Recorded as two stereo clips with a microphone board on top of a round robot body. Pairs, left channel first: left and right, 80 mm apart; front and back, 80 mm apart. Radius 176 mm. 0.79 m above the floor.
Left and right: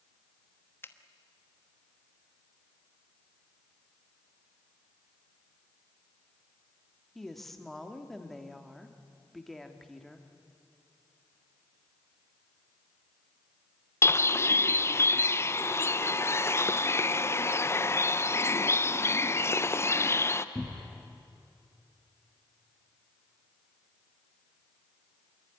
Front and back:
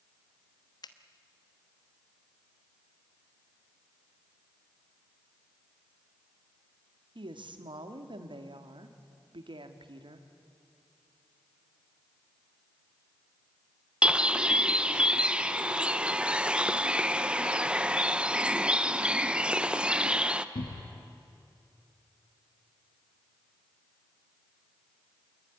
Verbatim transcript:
"He is smaller than they are," began Peter.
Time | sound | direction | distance
0.8 | a finger snap | 30° left | 1.4 m
7.2 | a woman speaking | 175° left | 2 m
14.0 | a bird | 110° left | 1.0 m
20.6 | a cupboard door | straight ahead | 0.9 m